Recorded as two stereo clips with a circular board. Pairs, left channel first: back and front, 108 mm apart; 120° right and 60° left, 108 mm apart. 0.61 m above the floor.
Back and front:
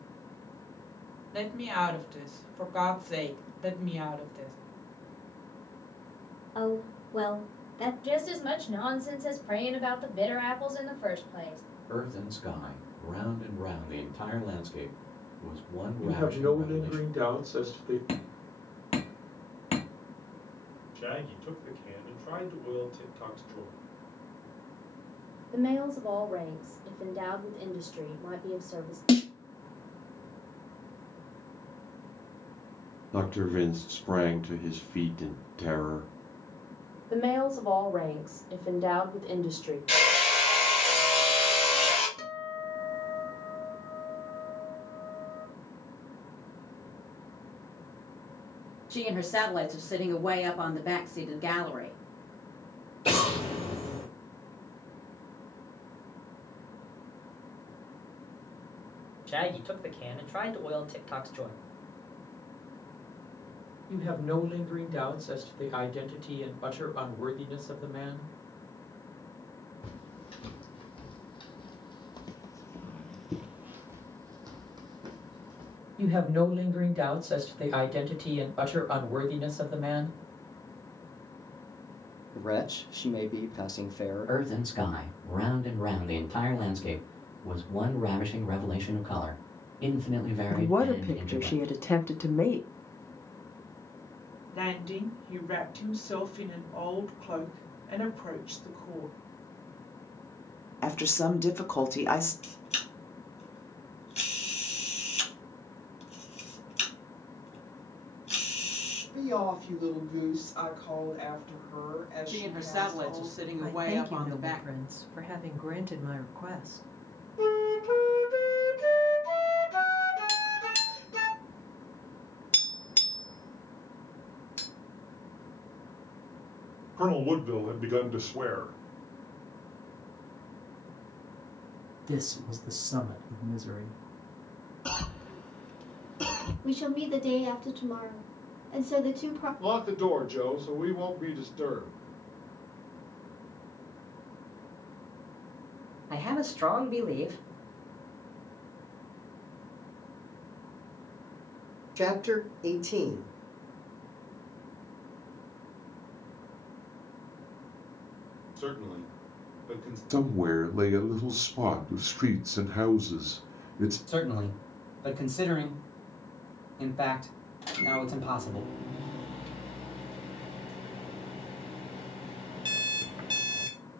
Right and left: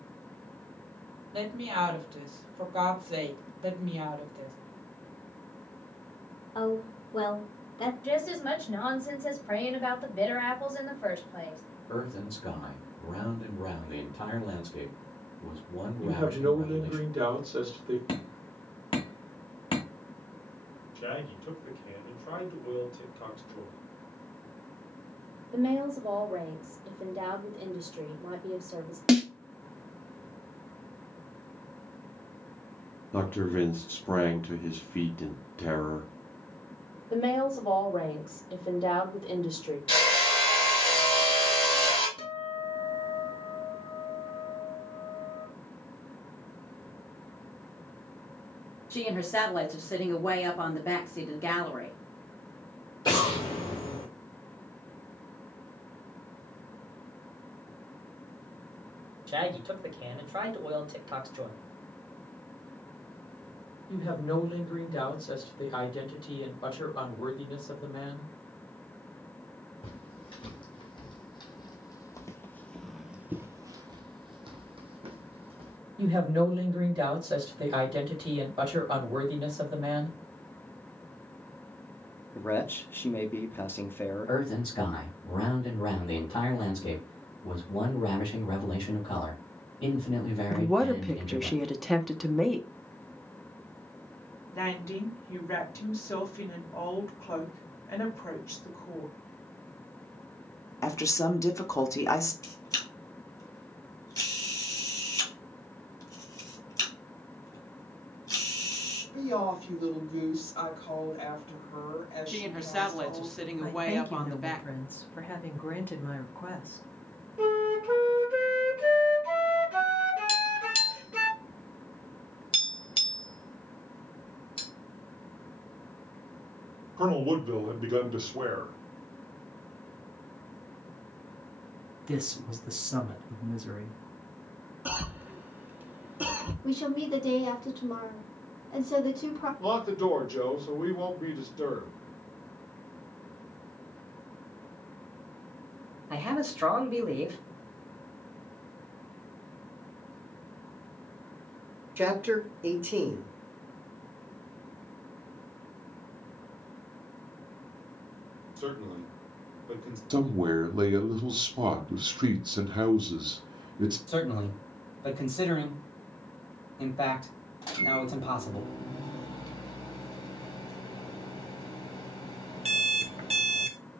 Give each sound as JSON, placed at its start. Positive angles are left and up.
{"t": 1.3, "sound": "a woman speaking", "azimuth_deg": 85, "distance_m": 1.5}
{"t": 6.5, "sound": "a woman speaking", "azimuth_deg": -155, "distance_m": 1.6}
{"t": 8.0, "sound": "a woman speaking", "azimuth_deg": 175, "distance_m": 1.9}
{"t": 11.9, "sound": "a man speaking", "azimuth_deg": -140, "distance_m": 1.2}
{"t": 16.0, "sound": "a woman speaking", "azimuth_deg": 55, "distance_m": 1.9}
{"t": 18.1, "sound": "hammering", "azimuth_deg": -155, "distance_m": 0.8}
{"t": 20.9, "sound": "a man speaking", "azimuth_deg": -150, "distance_m": 2.5}
{"t": 25.5, "sound": "a woman speaking", "azimuth_deg": 60, "distance_m": 1.9}
{"t": 29.1, "sound": "a snare drum", "azimuth_deg": 145, "distance_m": 1.0}
{"t": 33.1, "sound": "a man speaking", "azimuth_deg": -150, "distance_m": 0.6}
{"t": 37.1, "sound": "a woman speaking", "azimuth_deg": -155, "distance_m": 2.5}
{"t": 39.9, "sound": "hammering", "azimuth_deg": -150, "distance_m": 3.0}
{"t": 42.2, "sound": "a guitar", "azimuth_deg": -130, "distance_m": 0.9}
{"t": 48.9, "sound": "a woman speaking", "azimuth_deg": -160, "distance_m": 0.8}
{"t": 53.0, "sound": "an explosion", "azimuth_deg": -165, "distance_m": 2.0}
{"t": 59.3, "sound": "a man speaking", "azimuth_deg": 105, "distance_m": 1.4}
{"t": 63.9, "sound": "a woman speaking", "azimuth_deg": -150, "distance_m": 2.0}
{"t": 69.8, "sound": "footsteps", "azimuth_deg": -150, "distance_m": 1.8}
{"t": 76.0, "sound": "a woman speaking", "azimuth_deg": 85, "distance_m": 1.9}
{"t": 82.3, "sound": "a man speaking", "azimuth_deg": -175, "distance_m": 0.6}
{"t": 84.3, "sound": "a man speaking", "azimuth_deg": -135, "distance_m": 1.7}
{"t": 90.5, "sound": "a woman speaking", "azimuth_deg": 150, "distance_m": 0.6}
{"t": 94.5, "sound": "a woman speaking", "azimuth_deg": -175, "distance_m": 2.0}
{"t": 100.8, "sound": "a woman speaking", "azimuth_deg": -140, "distance_m": 0.7}
{"t": 102.4, "sound": "a camera shutter", "azimuth_deg": -175, "distance_m": 2.0}
{"t": 109.1, "sound": "a woman speaking", "azimuth_deg": -145, "distance_m": 2.5}
{"t": 112.3, "sound": "a woman speaking", "azimuth_deg": -35, "distance_m": 0.8}
{"t": 113.6, "sound": "a woman speaking", "azimuth_deg": -60, "distance_m": 0.7}
{"t": 117.4, "sound": "a flute", "azimuth_deg": 135, "distance_m": 1.3}
{"t": 120.3, "sound": "tapping", "azimuth_deg": -115, "distance_m": 0.9}
{"t": 127.0, "sound": "a man speaking", "azimuth_deg": 60, "distance_m": 1.3}
{"t": 132.1, "sound": "a man speaking", "azimuth_deg": -15, "distance_m": 1.0}
{"t": 134.8, "sound": "a cough", "azimuth_deg": 115, "distance_m": 0.7}
{"t": 136.6, "sound": "a woman speaking", "azimuth_deg": -170, "distance_m": 1.8}
{"t": 139.6, "sound": "a man speaking", "azimuth_deg": -155, "distance_m": 1.3}
{"t": 146.1, "sound": "a man speaking", "azimuth_deg": 25, "distance_m": 1.1}
{"t": 152.0, "sound": "a man speaking", "azimuth_deg": 15, "distance_m": 0.8}
{"t": 158.6, "sound": "a man speaking", "azimuth_deg": 70, "distance_m": 2.0}
{"t": 160.1, "sound": "a man speaking", "azimuth_deg": 50, "distance_m": 0.7}
{"t": 164.1, "sound": "a man speaking", "azimuth_deg": -155, "distance_m": 3.0}
{"t": 167.6, "sound": "a microwave", "azimuth_deg": -160, "distance_m": 3.0}
{"t": 172.7, "sound": "an alarm clock", "azimuth_deg": 45, "distance_m": 0.5}